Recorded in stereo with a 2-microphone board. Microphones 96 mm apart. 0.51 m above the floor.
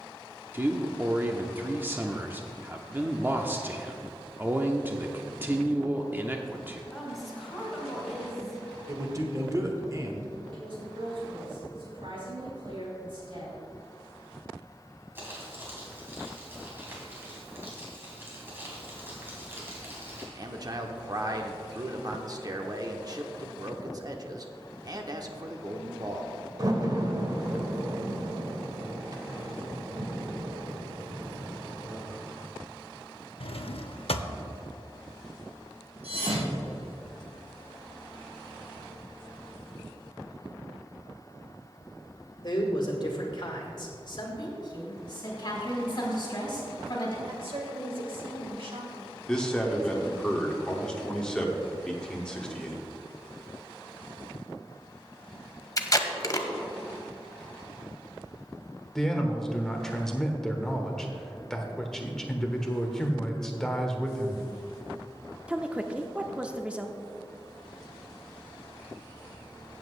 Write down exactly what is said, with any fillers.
Two or even three summers have been lost to him, owing to the continual inquietude. It would do no good, Annie. It was the girl's voice, surprisingly clear and steady. And the child cried and threw it upon the stairway and chipped and broke its edges and asked for the golden ball. Food was of different kinds. Some thank you, said Catherine in some distress, from a dad certainly is exceedingly shocking. This sad event occurred August twenty-seventh, eighteen sixty-eight. The animals do not transmit their knowledge. That which each individual accumulates dies with him. Tell me quickly, what was the result?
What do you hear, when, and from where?
0.5 s a man speaking: 20° right (ahead or behind), 0.6 m
6.9 s a woman speaking: centre (ahead or behind), 3 m
8.9 s a man speaking: 35° right (ahead or behind), 1.3 m
10.5 s a woman speaking: 60° right (ahead or behind), 4 m
15.2 s crumpling: 25° right (ahead or behind), 3 m
20.4 s a man speaking: 40° right (ahead or behind), 1.0 m
26.6 s a door slam: 40° right (ahead or behind), 1.1 m
33.4 s a drawer: 70° left (ahead or behind), 0.6 m
36.0 s a thud: 85° right, 4 m
42.4 s a man speaking: 45° left (ahead or behind), 2.0 m
44.4 s a woman speaking: 45° left (ahead or behind), 3 m
47.2 s a woman speaking: 65° right (ahead or behind), 2 m
49.3 s a man speaking: 10° left (ahead or behind), 1.3 m
55.8 s tape being pulled: 35° left (ahead or behind), 0.8 m
59.0 s a man speaking: 5° left (ahead or behind), 1.3 m
65.5 s a woman speaking: 10° right (ahead or behind), 0.7 m